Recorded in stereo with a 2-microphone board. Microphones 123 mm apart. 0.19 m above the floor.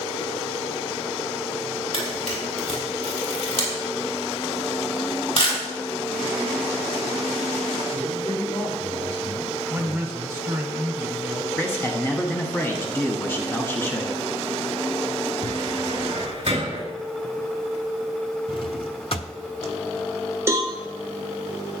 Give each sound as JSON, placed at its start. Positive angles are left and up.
{"t": 1.9, "sound": "a camera shutter", "side_deg": 65, "distance_m": 5.5}
{"t": 7.9, "sound": "a man speaking", "side_deg": 65, "distance_m": 3.5}
{"t": 9.7, "sound": "a man speaking", "side_deg": -15, "distance_m": 1.0}
{"t": 11.6, "sound": "a man speaking", "side_deg": 20, "distance_m": 1.1}
{"t": 15.4, "sound": "a cupboard door", "side_deg": -50, "distance_m": 2.5}
{"t": 18.5, "sound": "a drawer", "side_deg": 50, "distance_m": 0.9}
{"t": 20.5, "sound": "a cowbell", "side_deg": -25, "distance_m": 1.2}